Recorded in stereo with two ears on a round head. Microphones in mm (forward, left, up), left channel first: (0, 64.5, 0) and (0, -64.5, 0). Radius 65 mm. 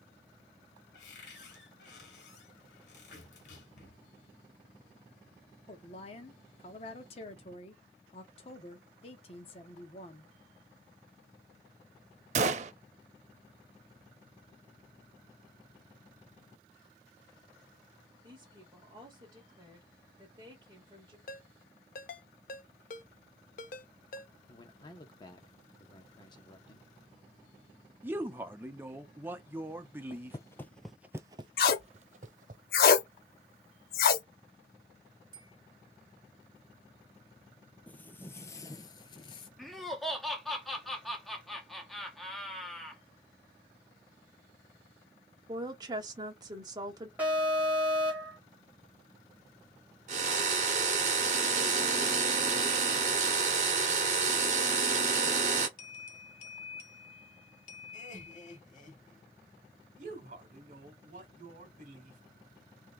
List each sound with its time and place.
0.9 s a cupboard door: 85° left, 1.7 m
5.7 s a woman speaking: 40° left (ahead or behind), 0.9 m
12.3 s a gunshot: 50° right (ahead or behind), 0.5 m
18.2 s a woman speaking: 30° right (ahead or behind), 1.9 m
21.3 s a ringtone: 60° left (ahead or behind), 0.6 m
24.5 s a man speaking: 30° left (ahead or behind), 1.0 m
28.0 s a man speaking: 15° right (ahead or behind), 0.6 m
30.1 s footsteps: 35° left (ahead or behind), 0.8 m; by 32.6 s 60° right (ahead or behind), 1.2 m
31.6 s tape being pulled: 70° left (ahead or behind), 0.6 m
35.3 s a bell: 25° right (ahead or behind), 2.5 m
37.9 s footsteps: 10° left (ahead or behind), 1.0 m; by 39.5 s 35° left (ahead or behind), 0.7 m
39.6 s laughter: centre (ahead or behind), 1.1 m
45.5 s a woman speaking: 30° right (ahead or behind), 1.1 m
47.2 s an alarm: 10° right (ahead or behind), 2 m
50.1 s a drill: 55° right (ahead or behind), 1.4 m
55.8 s a bell: 55° left (ahead or behind), 1.3 m
57.9 s laughter: 55° left (ahead or behind), 2.0 m
60.0 s a man speaking: 55° right (ahead or behind), 2 m